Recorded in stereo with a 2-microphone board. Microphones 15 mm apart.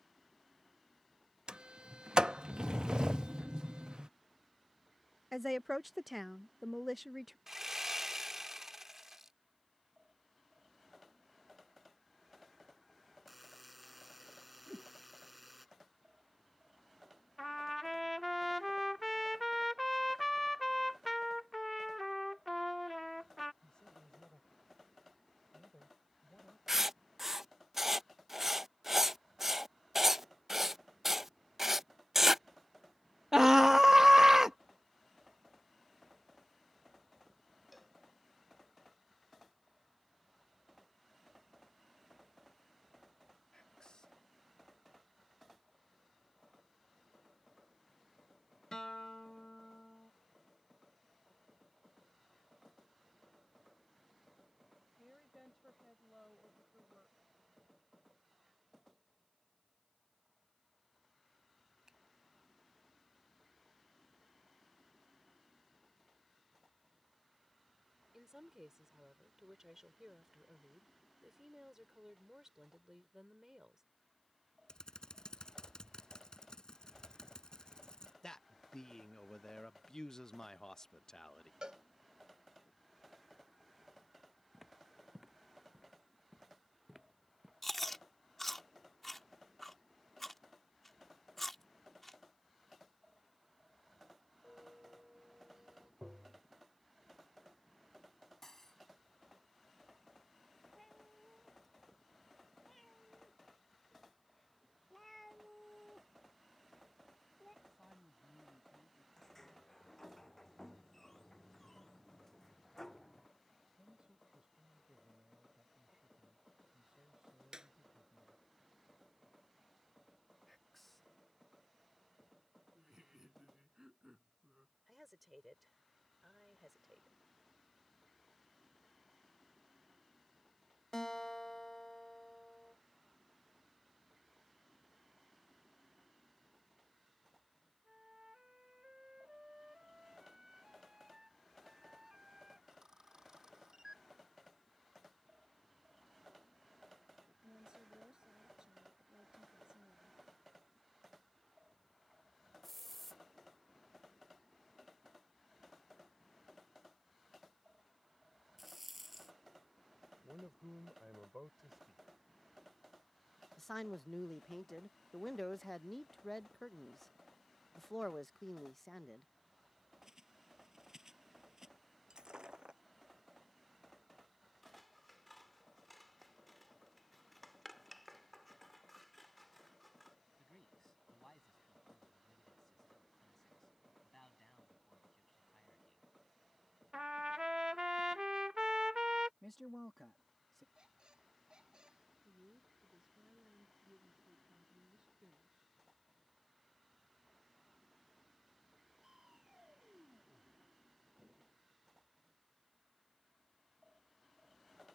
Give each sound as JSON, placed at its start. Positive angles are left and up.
{"t": 1.5, "sound": "a sliding door", "side_deg": -80}
{"t": 5.3, "sound": "a woman speaking", "side_deg": 0}
{"t": 7.5, "sound": "sawing", "side_deg": -30}
{"t": 13.3, "sound": "a buzzer", "side_deg": -10}
{"t": 14.7, "sound": "a whoosh", "side_deg": -55}
{"t": 17.4, "sound": "a trumpet", "side_deg": 0}
{"t": 23.6, "sound": "a man speaking", "side_deg": 75}
{"t": 26.7, "sound": "writing", "side_deg": -15}
{"t": 33.3, "sound": "a scream", "side_deg": -35}
{"t": 37.7, "sound": "a cowbell", "side_deg": 5}
{"t": 43.5, "sound": "whispering", "side_deg": 65}
{"t": 48.7, "sound": "a guitar", "side_deg": 50}
{"t": 55.0, "sound": "a woman speaking", "side_deg": 0}
{"t": 61.9, "sound": "a finger snap", "side_deg": -55}
{"t": 68.1, "sound": "a woman speaking", "side_deg": -40}
{"t": 74.7, "sound": "typing on a keyboard", "side_deg": 65}
{"t": 78.2, "sound": "a man speaking", "side_deg": 45}
{"t": 81.6, "sound": "a cowbell", "side_deg": -85}
{"t": 84.5, "sound": "footsteps", "side_deg": -10}
{"t": 87.6, "sound": "chewing", "side_deg": 10}
{"t": 94.4, "sound": "a bell", "side_deg": -30}
{"t": 96.0, "sound": "tapping", "side_deg": -35}
{"t": 98.4, "sound": "cutlery clinking", "side_deg": 30}
{"t": 100.8, "sound": "a cat meowing", "side_deg": 15}
{"t": 107.7, "sound": "a man speaking", "side_deg": -5}
{"t": 109.2, "sound": "a sliding door", "side_deg": 25}
{"t": 113.8, "sound": "a man speaking", "side_deg": -80}
{"t": 117.5, "sound": "a clap", "side_deg": -55}
{"t": 120.5, "sound": "whispering", "side_deg": 15}
{"t": 122.8, "sound": "laughter", "side_deg": -35}
{"t": 124.9, "sound": "a woman speaking", "side_deg": 0}
{"t": 130.9, "sound": "a guitar", "side_deg": 40}
{"t": 137.8, "sound": "a flute", "side_deg": -40}
{"t": 142.7, "sound": "a camera shutter", "side_deg": -55}
{"t": 147.4, "sound": "a woman speaking", "side_deg": -75}
{"t": 152.6, "sound": "a hiss", "side_deg": 10}
{"t": 158.6, "sound": "a rattle", "side_deg": -10}
{"t": 160.2, "sound": "a man speaking", "side_deg": -10}
{"t": 163.6, "sound": "a man speaking", "side_deg": 15}
{"t": 170.0, "sound": "a bird", "side_deg": -35}
{"t": 172.1, "sound": "breaking glass", "side_deg": -80}
{"t": 174.6, "sound": "scissors", "side_deg": 0}
{"t": 180.4, "sound": "a man speaking", "side_deg": 20}
{"t": 186.9, "sound": "a trumpet", "side_deg": -45}
{"t": 189.4, "sound": "a man speaking", "side_deg": 15}
{"t": 190.8, "sound": "a squeak", "side_deg": -75}
{"t": 192.2, "sound": "a woman speaking", "side_deg": -55}
{"t": 199.0, "sound": "crushing", "side_deg": -50}